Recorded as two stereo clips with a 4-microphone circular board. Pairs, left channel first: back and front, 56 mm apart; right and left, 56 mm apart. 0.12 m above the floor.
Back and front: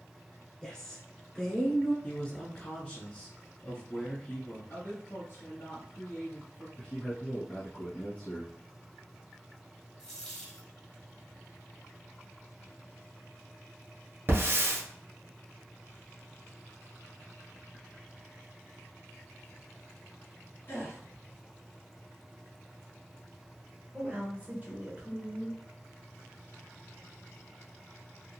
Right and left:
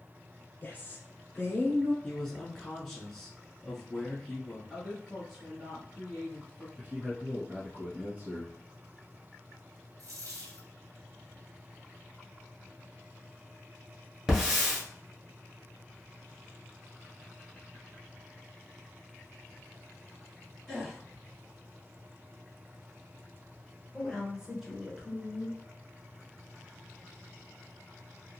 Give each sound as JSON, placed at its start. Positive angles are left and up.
{"t": 0.6, "sound": "a woman speaking", "azimuth_deg": -110, "distance_m": 1.3}
{"t": 2.0, "sound": "a man speaking", "azimuth_deg": -160, "distance_m": 1.1}
{"t": 4.7, "sound": "a woman speaking", "azimuth_deg": 170, "distance_m": 1.2}
{"t": 6.8, "sound": "a man speaking", "azimuth_deg": 120, "distance_m": 1.2}
{"t": 10.0, "sound": "a dropped coin", "azimuth_deg": 100, "distance_m": 1.7}
{"t": 14.3, "sound": "a hiss", "azimuth_deg": 15, "distance_m": 1.4}
{"t": 20.7, "sound": "a gasp", "azimuth_deg": 180, "distance_m": 2.0}
{"t": 23.9, "sound": "a woman speaking", "azimuth_deg": 20, "distance_m": 1.6}